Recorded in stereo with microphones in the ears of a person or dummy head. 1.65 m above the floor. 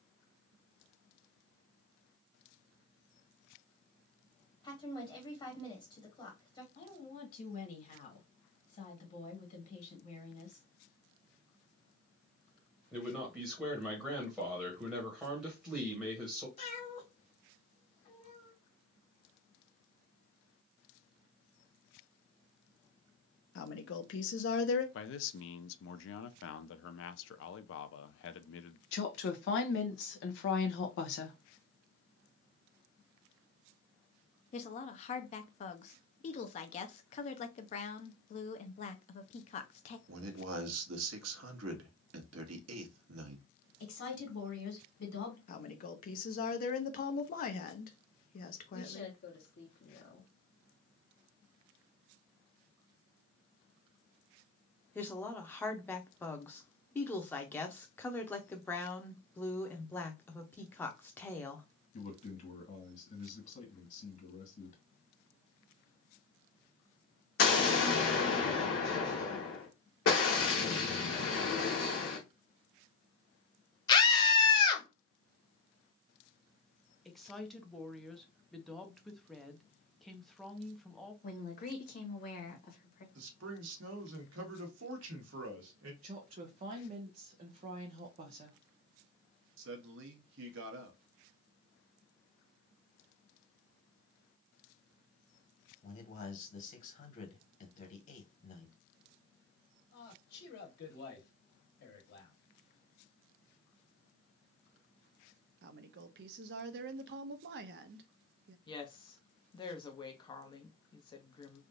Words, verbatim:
Catherine went every five minutes to the clock. I don't want to anyhow, sighed the boy with impatient weariness. It would not be square to my grandfather, who never harmed a flea, may his soul... How many gold pieces are there? By this means, Morgiana found that her master Ali Baba had admitted... Chop to a fine mince and fry in hot butter. There's a lot of hard-backed bugs. Beetles, I guess, colored like the brown, blue, and black of a peacock's tail. When it was the six hundred thirty-eighth night. Excited warriors bedaubed... How many gold pieces are there in the palm of my hand? He asked quietly. You should go to sleep now. There's a lot of hard-backed bugs. Beetles, I guess, colored like the brown, blue, and black of a peacock's tail. He looked into her eyes, and his excitement seemed arrested. Ah! Excited warriors, bedaubed with red, came thronging from all... When Legree became aware of her... The spring snows uncovered a fortune for us. And chopped to a fine mince and fry in hot butter. Suddenly, he got up. When it was the six hundred thirty-eighth night. Ah, oh, cheer up, good wife. Eric laughed. How many gold pieces are there in the palm of my hand? Yes, there's a way, Carling, he said grim.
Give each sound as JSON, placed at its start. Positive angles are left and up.
{"t": 4.6, "sound": "a woman speaking", "side_deg": 30, "distance_m": 1.2}
{"t": 6.8, "sound": "a woman speaking", "side_deg": 40, "distance_m": 1.7}
{"t": 12.9, "sound": "a man speaking", "side_deg": 0, "distance_m": 1.2}
{"t": 16.6, "sound": "a cat meowing", "side_deg": 35, "distance_m": 1.6}
{"t": 23.6, "sound": "a woman speaking", "side_deg": 70, "distance_m": 0.8}
{"t": 24.9, "sound": "a man speaking", "side_deg": 70, "distance_m": 0.6}
{"t": 28.9, "sound": "a woman speaking", "side_deg": 65, "distance_m": 0.9}
{"t": 34.5, "sound": "a woman speaking", "side_deg": 40, "distance_m": 0.7}
{"t": 40.1, "sound": "a man speaking", "side_deg": -85, "distance_m": 1.0}
{"t": 43.8, "sound": "a woman speaking", "side_deg": 70, "distance_m": 1.8}
{"t": 45.5, "sound": "a woman speaking", "side_deg": 50, "distance_m": 0.7}
{"t": 48.7, "sound": "a woman speaking", "side_deg": 50, "distance_m": 1.2}
{"t": 55.0, "sound": "a woman speaking", "side_deg": 10, "distance_m": 0.8}
{"t": 61.9, "sound": "a man speaking", "side_deg": 40, "distance_m": 1.8}
{"t": 67.4, "sound": "an explosion", "side_deg": 60, "distance_m": 1.6}
{"t": 73.9, "sound": "a scream", "side_deg": 25, "distance_m": 1.1}
{"t": 77.0, "sound": "a woman speaking", "side_deg": 5, "distance_m": 0.7}
{"t": 81.2, "sound": "a woman speaking", "side_deg": 55, "distance_m": 1.3}
{"t": 83.2, "sound": "a man speaking", "side_deg": -70, "distance_m": 1.2}
{"t": 86.0, "sound": "a woman speaking", "side_deg": -40, "distance_m": 0.7}
{"t": 89.6, "sound": "a man speaking", "side_deg": -70, "distance_m": 1.0}
{"t": 95.8, "sound": "a man speaking", "side_deg": 45, "distance_m": 1.7}
{"t": 99.9, "sound": "a man speaking", "side_deg": 60, "distance_m": 1.5}
{"t": 105.6, "sound": "a woman speaking", "side_deg": -60, "distance_m": 0.5}
{"t": 108.7, "sound": "a woman speaking", "side_deg": 30, "distance_m": 0.7}